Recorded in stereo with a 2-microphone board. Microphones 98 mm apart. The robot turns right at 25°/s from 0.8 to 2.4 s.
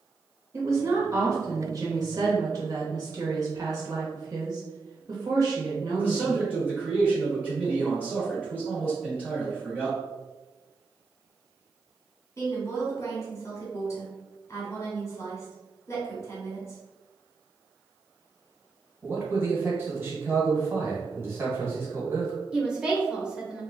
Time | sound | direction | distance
0.5 | a woman speaking | 120° right | 1.0 m
6.0 | a man speaking | 15° right (ahead or behind) | 1.2 m
12.4 | a woman speaking | 30° left (ahead or behind) | 1.4 m
19.0 | a man speaking | 25° right (ahead or behind) | 1.5 m
22.5 | a woman speaking | 5° right (ahead or behind) | 1.0 m